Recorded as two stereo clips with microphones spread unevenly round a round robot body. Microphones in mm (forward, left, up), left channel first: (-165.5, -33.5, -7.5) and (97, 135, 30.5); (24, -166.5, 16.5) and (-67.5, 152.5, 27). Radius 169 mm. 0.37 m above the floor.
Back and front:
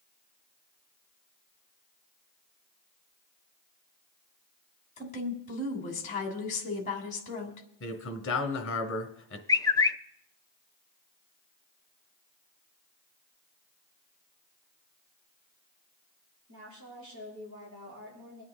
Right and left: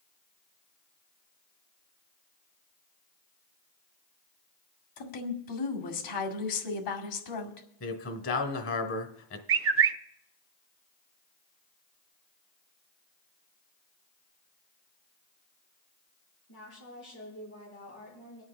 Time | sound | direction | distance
5.0 | a woman speaking | 80° right | 2.5 m
7.8 | a man speaking | 110° right | 2.0 m
9.5 | a bird | 145° left | 0.6 m
16.5 | a woman speaking | 20° right | 9 m